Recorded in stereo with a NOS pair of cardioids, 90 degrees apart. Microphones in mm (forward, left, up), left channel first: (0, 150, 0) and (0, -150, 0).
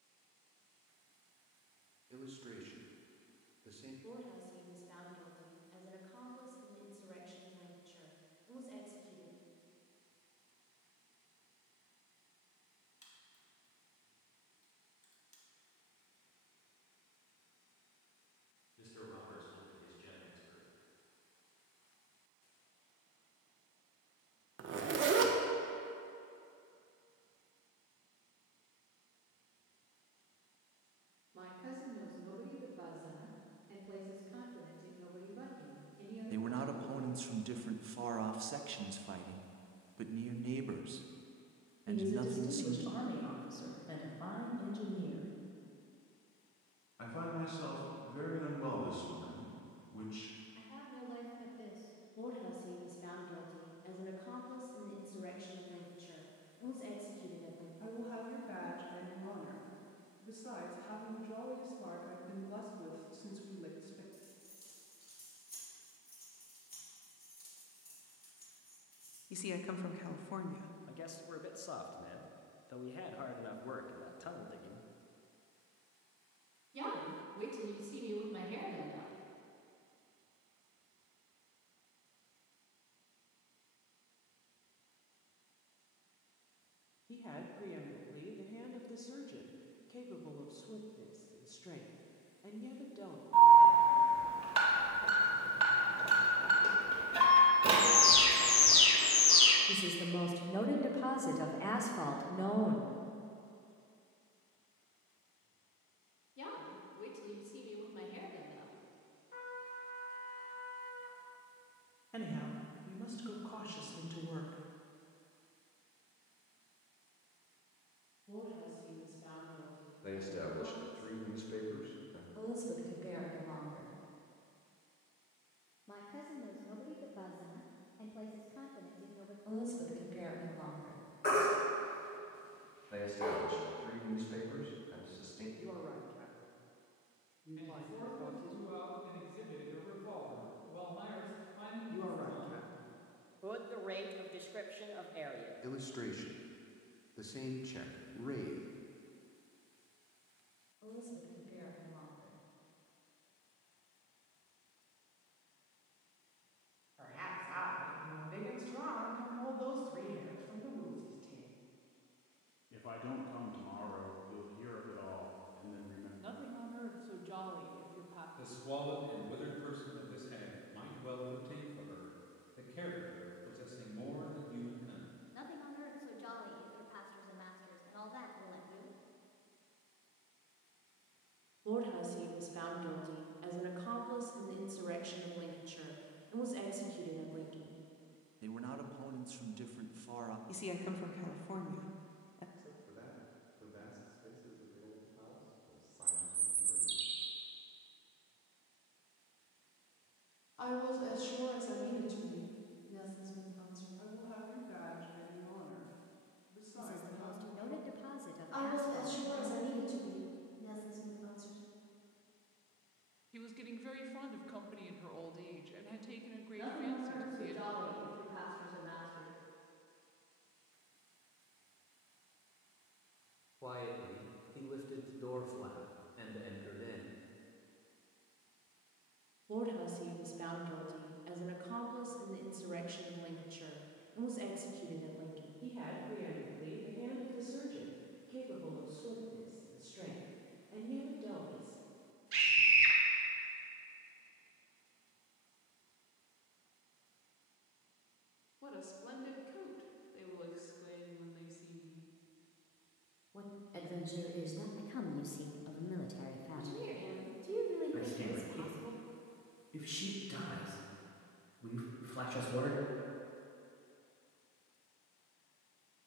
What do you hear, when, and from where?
2.1 s a man speaking: 20° right, 1.0 m
4.0 s a woman speaking: straight ahead, 1.2 m
13.0 s a crack: 25° left, 1.3 m
18.8 s a man speaking: 65° left, 1.6 m
24.6 s a zipper: 40° right, 0.6 m
31.3 s a woman speaking: 35° right, 1.1 m
36.3 s a man speaking: 45° right, 0.5 m
41.9 s a woman speaking: 15° left, 1.4 m
47.0 s a man speaking: 65° left, 1.7 m
50.5 s a woman speaking: 25° left, 1.5 m
52.2 s a woman speaking: 30° left, 0.7 m
57.8 s a woman speaking: 35° left, 2 m
64.1 s keys jangling: 30° left, 1.9 m
69.3 s a woman speaking: 60° left, 0.5 m
70.9 s a man speaking: 55° left, 0.6 m
76.7 s a woman speaking: 35° right, 1.6 m
87.1 s a woman speaking: 10° left, 0.6 m
93.3 s an alarm: 20° right, 1.1 m
97.8 s an alarm: 50° left, 0.6 m
99.7 s a woman speaking: 10° left, 0.7 m
106.4 s a woman speaking: 45° left, 1.1 m
109.3 s a trumpet: 35° left, 1.3 m
112.1 s a woman speaking: 10° left, 1.2 m
118.3 s a woman speaking: 25° left, 2.0 m
120.0 s a man speaking: 30° left, 1.2 m
122.3 s a woman speaking: 10° left, 1.6 m
125.9 s a woman speaking: 10° left, 0.5 m
129.4 s a woman speaking: straight ahead, 2.0 m
131.2 s a baby crying: 35° left, 1.6 m
132.9 s a man speaking: 5° left, 2 m
135.6 s a man speaking: 5° right, 1.2 m
137.6 s a man speaking: 50° left, 1.3 m
141.9 s a man speaking: 70° left, 1.0 m
143.4 s a man speaking: 5° right, 0.6 m
145.6 s a man speaking: 10° left, 0.6 m
150.8 s a woman speaking: 55° left, 1.5 m
157.0 s a woman speaking: 5° right, 1.9 m
162.7 s a man speaking: 45° left, 0.5 m
166.2 s a woman speaking: 20° right, 0.7 m
168.4 s a man speaking: 30° left, 1.7 m
175.3 s a woman speaking: 60° left, 0.8 m
181.7 s a woman speaking: 50° right, 0.9 m
188.4 s a man speaking: 55° right, 0.6 m
190.5 s a woman speaking: 20° left, 0.6 m
192.6 s a man speaking: 15° right, 2.0 m
196.0 s a bird: 45° right, 0.6 m
200.6 s a woman speaking: 65° left, 1.2 m
204.0 s a woman speaking: 50° left, 0.9 m
206.8 s a woman speaking: 45° left, 0.6 m
208.5 s a woman speaking: 55° left, 1.8 m
213.3 s a woman speaking: straight ahead, 0.7 m
216.6 s a woman speaking: 10° right, 2 m
223.6 s a man speaking: 10° left, 0.9 m
229.5 s a woman speaking: 30° right, 0.9 m
235.6 s a woman speaking: 10° right, 1.1 m
242.3 s a scream: 50° right, 0.9 m
248.6 s a woman speaking: 45° left, 1.0 m
253.3 s a woman speaking: 10° left, 1.3 m
254.8 s a woman speaking: 55° left, 0.6 m
256.6 s a woman speaking: 10° right, 1.4 m
257.9 s a man speaking: 45° left, 1.9 m